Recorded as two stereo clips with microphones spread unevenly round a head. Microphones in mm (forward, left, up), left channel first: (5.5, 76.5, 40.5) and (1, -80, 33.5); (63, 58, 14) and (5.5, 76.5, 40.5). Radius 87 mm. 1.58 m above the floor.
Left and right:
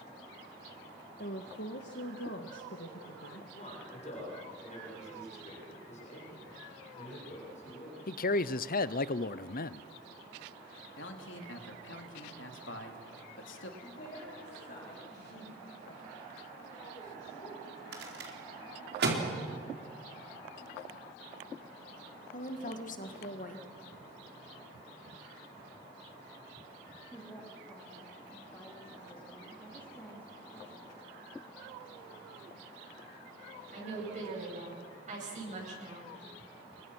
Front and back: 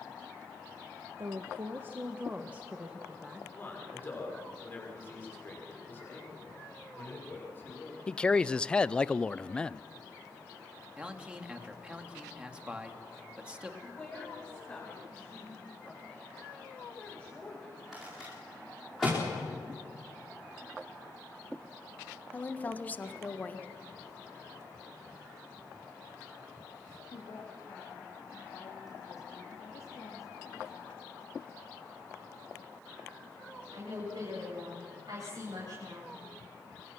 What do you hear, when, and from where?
1.2 s a woman speaking: 125° left, 1.2 m; by 3.4 s 95° left, 2 m
3.5 s a man speaking: 40° left, 6 m
8.1 s a man speaking: 55° left, 0.6 m
11.0 s a man speaking: 95° left, 3 m
13.8 s a woman speaking: 45° left, 7.5 m
17.9 s a rattle: 110° right, 4.5 m
22.3 s a woman speaking: 45° left, 1.9 m
27.1 s a woman speaking: 10° left, 3.5 m
33.7 s a woman speaking: 135° right, 10 m